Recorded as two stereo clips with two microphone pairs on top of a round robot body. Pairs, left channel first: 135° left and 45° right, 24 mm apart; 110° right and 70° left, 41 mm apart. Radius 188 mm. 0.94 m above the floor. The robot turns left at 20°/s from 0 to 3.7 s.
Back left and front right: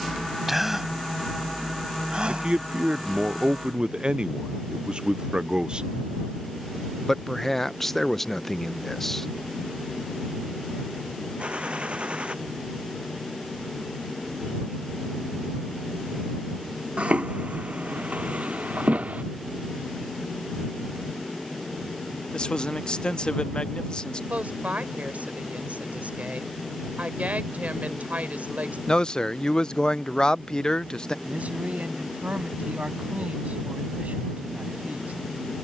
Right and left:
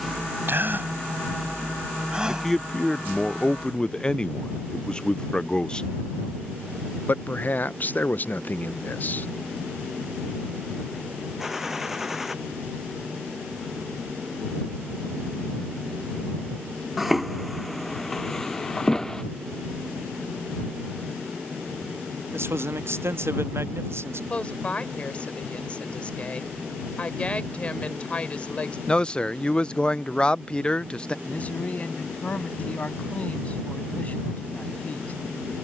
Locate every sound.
0.5 s a gasp: 35° left; by 2.5 s 5° right
2.3 s a man speaking: 25° right; by 5.9 s 50° right
7.1 s a man speaking: 150° right
11.4 s a gunshot: 15° right
17.0 s footsteps: 15° right; by 19.2 s 35° right
22.3 s a man speaking: 80° left
24.3 s a woman speaking: 50° right
28.9 s a man speaking: 175° right
31.2 s a man speaking: 55° right